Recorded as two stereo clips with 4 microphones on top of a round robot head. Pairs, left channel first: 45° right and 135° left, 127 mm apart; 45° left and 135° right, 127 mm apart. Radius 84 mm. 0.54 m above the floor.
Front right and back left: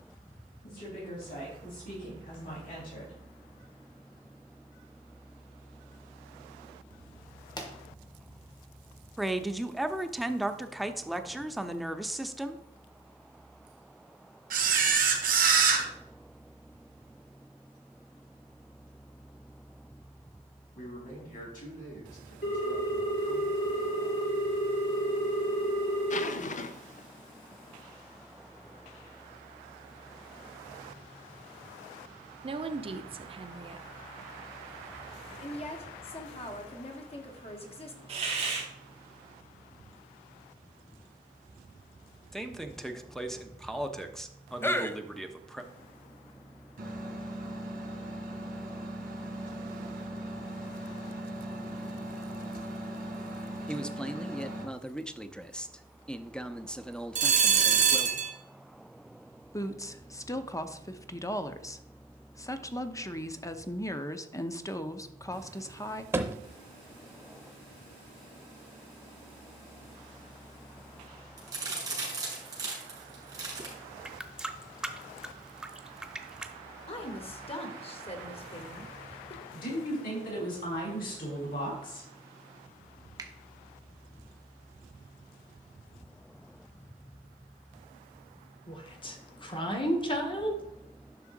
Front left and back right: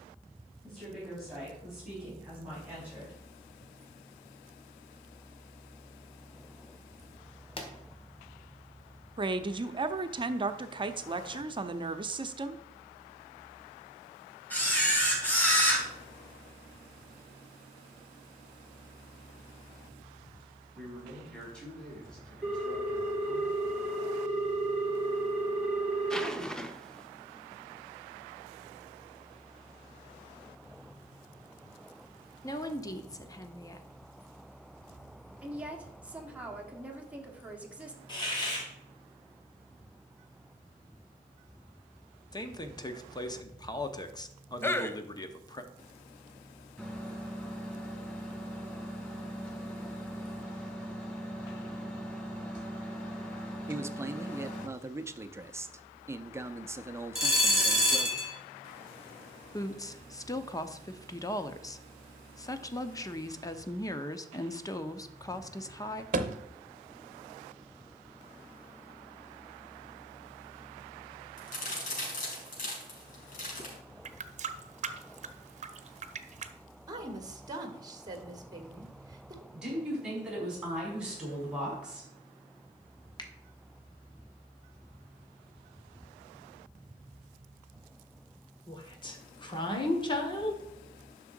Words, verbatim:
Mister Biggersyke was speaking as Mike entered. Pray, did you ever attend Doctor Kite's lectures on the nervous system? We remain here two days. No, indeed, said Henriette. And yet, somehow, I could never think of her as existing. Same thing takes place in politics under hey. the liberty of the press. He was plainly yet rather richly dressed, in garments of an old-fashioned and well. Boots still cost fifty dollars. Such luxuries as mirrors and stoves cost as high. I am astonished, said Miss Bingham. Didn't you think that it was I who stole the box? What? Crime, child?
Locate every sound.
0.6 s a woman speaking: 40° right, 5 m; by 3.2 s 60° right, 5 m
7.6 s a pop: 5° left, 1.6 m
9.2 s a woman speaking: 140° right, 0.8 m
14.5 s a camera shutter: 125° left, 2.5 m
20.8 s a man speaking: 35° right, 5.5 m
22.4 s a ringtone: 50° right, 4 m
26.1 s a zipper: 40° right, 0.7 m
32.4 s a woman speaking: 105° left, 1.0 m
35.4 s a woman speaking: 55° right, 1.7 m
38.1 s a hiss: 95° left, 2.5 m
42.3 s a man speaking: 35° left, 1.0 m
44.6 s a man speaking: straight ahead, 0.7 m
46.8 s a microwave: 125° left, 3 m
53.7 s a man speaking: 120° right, 0.7 m
57.1 s a bell: 140° left, 1.9 m
59.5 s a woman speaking: 5° left, 0.8 m
66.1 s a thud: 155° right, 0.7 m
71.4 s a crack: 70° left, 5 m
74.0 s a running tap: 145° right, 0.8 m
76.9 s a woman speaking: 80° right, 1.6 m
79.5 s a woman speaking: 50° right, 5 m
83.2 s a finger snap: 85° left, 1.2 m
88.7 s a woman speaking: straight ahead, 1.8 m